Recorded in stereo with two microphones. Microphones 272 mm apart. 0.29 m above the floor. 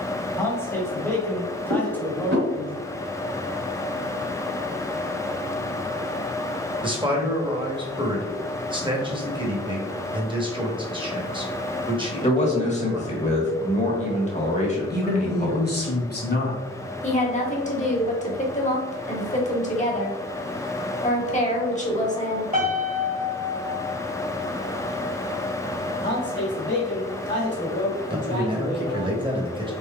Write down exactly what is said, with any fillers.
Hans takes the bacon, ties it to a rope. The spider arrives hurriedly, snatches the guinea pig, and disjoints its shanks, which he there was no sympathy with, nor even toleration. Even he who sleeps not. He had nothing to do but to pick them up and fit them together, or a pair which it was in. Hans takes the bacon, ties it to a rope, and drives it away. Kick your legs out of the kitchen.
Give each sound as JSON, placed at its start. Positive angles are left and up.
{"t": 0.4, "sound": "a man speaking", "side_deg": 10, "distance_m": 1.5}
{"t": 1.7, "sound": "dishes clattering", "side_deg": -65, "distance_m": 1.9}
{"t": 6.8, "sound": "a man speaking", "side_deg": -20, "distance_m": 0.9}
{"t": 12.2, "sound": "a man speaking", "side_deg": 25, "distance_m": 1.1}
{"t": 14.9, "sound": "a man speaking", "side_deg": 35, "distance_m": 1.3}
{"t": 17.0, "sound": "a woman speaking", "side_deg": 25, "distance_m": 0.9}
{"t": 22.5, "sound": "a piano", "side_deg": -30, "distance_m": 1.8}
{"t": 26.0, "sound": "a man speaking", "side_deg": 40, "distance_m": 1.6}
{"t": 28.1, "sound": "a man speaking", "side_deg": -20, "distance_m": 0.9}